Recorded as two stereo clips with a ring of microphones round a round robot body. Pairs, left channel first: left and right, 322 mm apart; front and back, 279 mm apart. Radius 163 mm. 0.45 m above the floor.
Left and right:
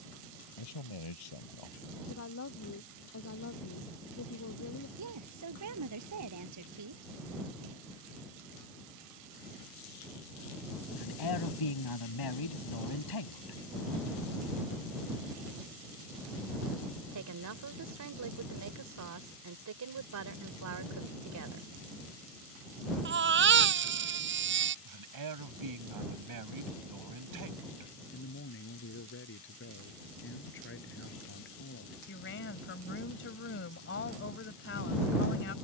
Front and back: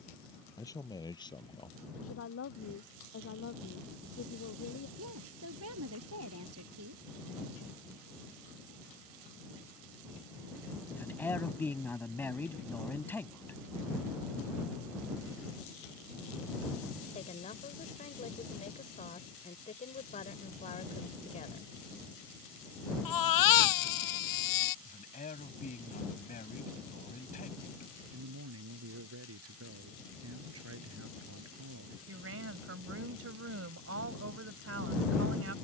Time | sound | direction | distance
0.6 | a man speaking | 80° left | ?
2.0 | a woman speaking | 40° left | ?
5.0 | a woman speaking | 130° right | ?
10.9 | a man speaking | 85° left | ?
17.1 | a woman speaking | 65° right | ?
23.1 | a baby crying | 35° right | ?
24.9 | a man speaking | 65° right | ?
28.1 | a man speaking | 145° left | ?
32.1 | a woman speaking | 145° left | ?